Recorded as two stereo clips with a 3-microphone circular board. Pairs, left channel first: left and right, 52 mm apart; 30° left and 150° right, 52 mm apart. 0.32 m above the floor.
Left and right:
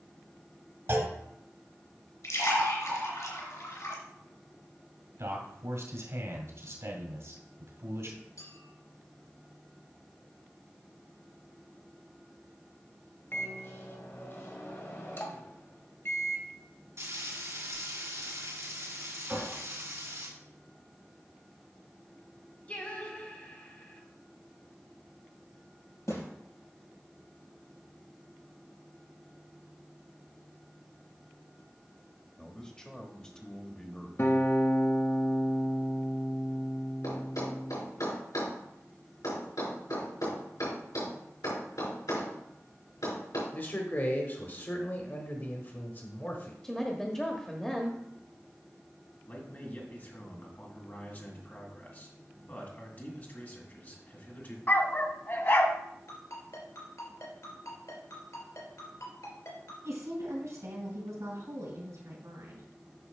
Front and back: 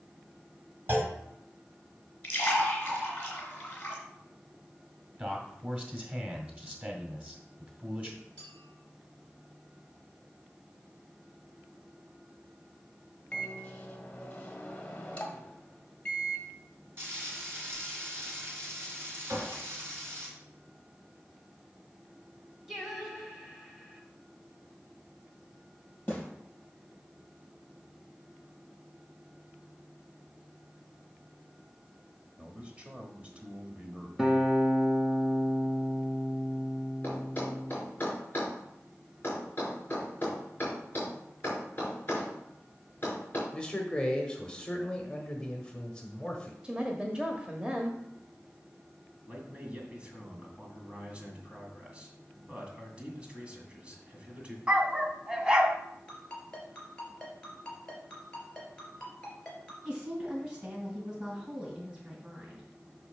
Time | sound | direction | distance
0.9 | a clunk | 115° right | 1.5 m
2.2 | a splash | 95° left | 3 m
5.2 | a man speaking | 95° right | 2 m
8.4 | a clink | 95° left | 4.5 m
13.3 | a microwave | 85° left | 1.6 m
17.0 | frying | 110° right | 2.5 m
19.3 | a clink | 150° right | 2.5 m
22.7 | singing | 130° left | 1.5 m
26.1 | a snare drum | 95° left | 4.5 m
32.4 | a man speaking | 160° left | 1.3 m
34.2 | a guitar | 125° left | 1.3 m
37.0 | a thud | 85° left | 4.5 m
43.5 | a man speaking | 90° left | 1.0 m
46.6 | a woman speaking | 165° left | 0.9 m
49.3 | a man speaking | 145° left | 1.9 m
54.7 | a dog barking | 140° left | 0.8 m
56.1 | a ringtone | 100° left | 3 m
59.8 | a woman speaking | 95° right | 2.5 m